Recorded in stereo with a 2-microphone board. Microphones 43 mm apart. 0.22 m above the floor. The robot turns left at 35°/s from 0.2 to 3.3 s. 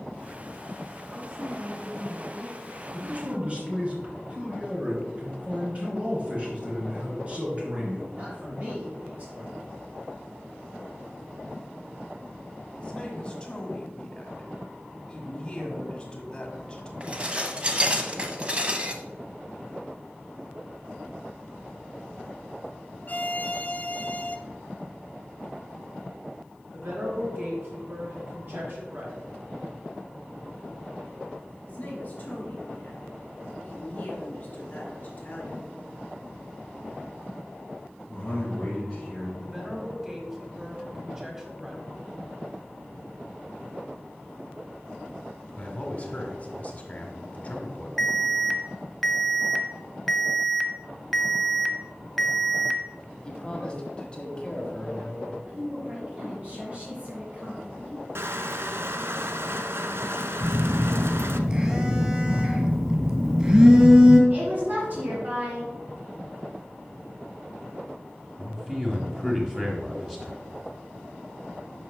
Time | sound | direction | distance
1.1 | a woman speaking | 45° left | 2.5 m
2.9 | a man speaking | 45° right (ahead or behind) | 2.5 m
8.1 | a man speaking | 40° right (ahead or behind) | 2.5 m
12.8 | a woman speaking | 20° left (ahead or behind) | 1.7 m
17.0 | dishes clattering | 30° right (ahead or behind) | 0.8 m
23.1 | a violin | 40° left (ahead or behind) | 0.6 m
26.7 | a woman speaking | 65° right (ahead or behind) | 3 m
31.6 | a woman speaking | 35° left (ahead or behind) | 3 m
38.1 | a man speaking | 15° left (ahead or behind) | 3 m
39.4 | a woman speaking | 10° right (ahead or behind) | 1.6 m
45.5 | a man speaking | 35° left (ahead or behind) | 1.3 m
48.0 | an alarm | 5° left (ahead or behind) | 0.7 m
53.2 | a man speaking | 25° left (ahead or behind) | 1.0 m
55.5 | a woman speaking | 35° right (ahead or behind) | 2.5 m
58.1 | crushing | 75° right (ahead or behind) | 0.6 m
60.4 | a phone buzzing | 25° right (ahead or behind) | 1.4 m
64.3 | a woman speaking | 45° right (ahead or behind) | 3 m
68.4 | a man speaking | 15° right (ahead or behind) | 1.1 m